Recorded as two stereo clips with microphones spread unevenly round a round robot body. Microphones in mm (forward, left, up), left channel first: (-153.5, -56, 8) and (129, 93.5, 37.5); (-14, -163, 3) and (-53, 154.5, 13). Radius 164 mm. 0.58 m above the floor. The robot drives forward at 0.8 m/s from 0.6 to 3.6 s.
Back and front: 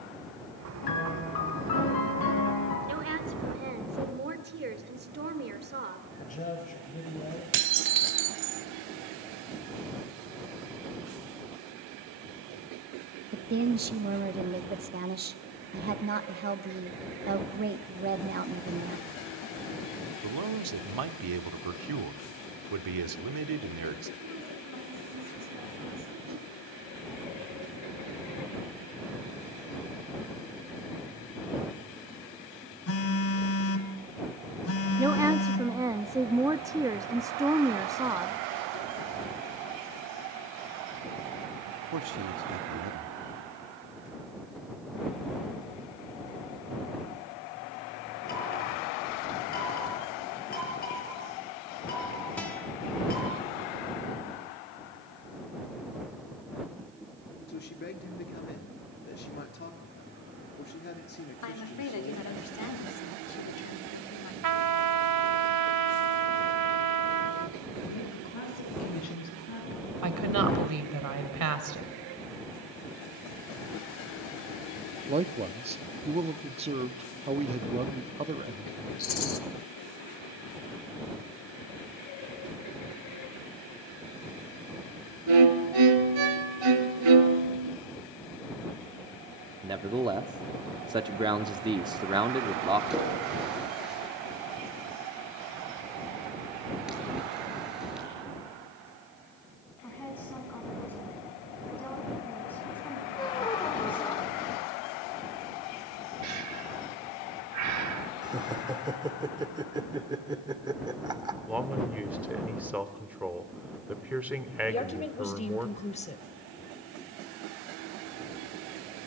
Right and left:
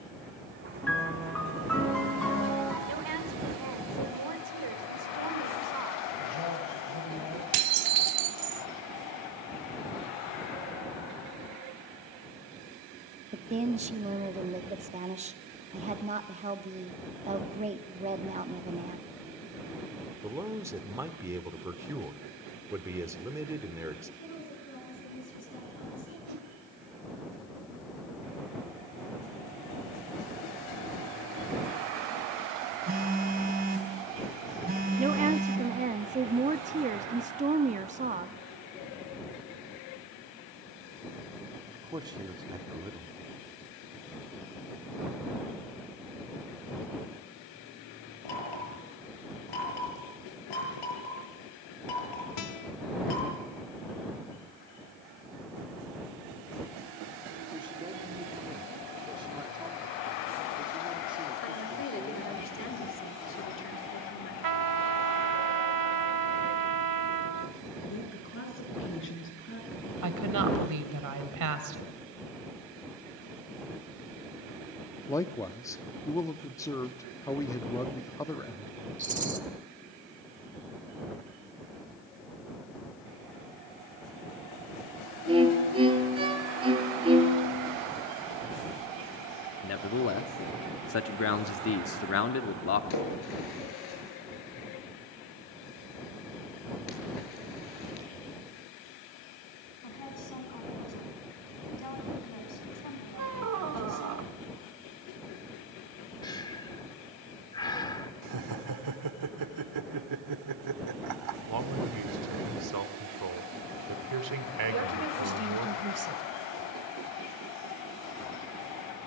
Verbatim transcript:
No answer ends in more tears and stormier sobs. George, will you wait? But then she murmured in liquid Spanish, I had not beheld thee, thou great red mountain of the map. The loans it might be able to procure would be as limited in their ex- No answer from Anne save more tears and stormier sobs. Would she expect better? I am afraid I do not understand you, sir, she returned, looking my I could not believe that I had passed it. Likewise, you will have observed how we had run the other end. Nevertheless, such grounds as these, surrounded with lofty Long unused to any self-control, the piercing agony The argument was deemed conclusive.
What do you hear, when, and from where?
0.8 s a piano: 170° right, 6.5 m
2.9 s a woman speaking: 75° left, 2.5 m; by 6.1 s 85° left, 2.5 m
6.2 s a man speaking: 85° right, 3 m
7.5 s dishes clattering: 80° left, 0.6 m
13.3 s a woman speaking: 50° left, 1.0 m
20.2 s a man speaking: 15° left, 1.5 m
24.2 s a woman speaking: 25° right, 7 m
26.3 s a whoosh: 80° left, 2.5 m
32.9 s a phone buzzing: 160° left, 3 m
35.0 s a woman speaking: 105° left, 0.6 m
41.7 s a man speaking: 20° left, 0.8 m
48.2 s knocking: 90° right, 8 m
52.4 s a guitar: 70° right, 2.5 m
57.5 s a man speaking: 170° left, 1.5 m
61.4 s a woman speaking: 130° right, 1.9 m
64.4 s a trumpet: 60° left, 0.8 m
67.8 s a woman speaking: 135° right, 8 m
70.0 s a woman speaking: 60° left, 3 m
75.1 s a man speaking: 25° right, 0.8 m
79.0 s a rattle: 165° left, 1.9 m
85.3 s a violin: 20° left, 2.5 m
89.6 s a man speaking: 50° right, 1.0 m
92.9 s a splash: 60° right, 8 m
99.8 s a woman speaking: 70° right, 6 m
103.1 s a squeak: 135° left, 1.0 m
106.2 s breathing: 5° right, 1.4 m
108.2 s laughter: 105° left, 2 m
111.5 s a man speaking: 115° left, 1.9 m
114.7 s a woman speaking: 140° left, 2 m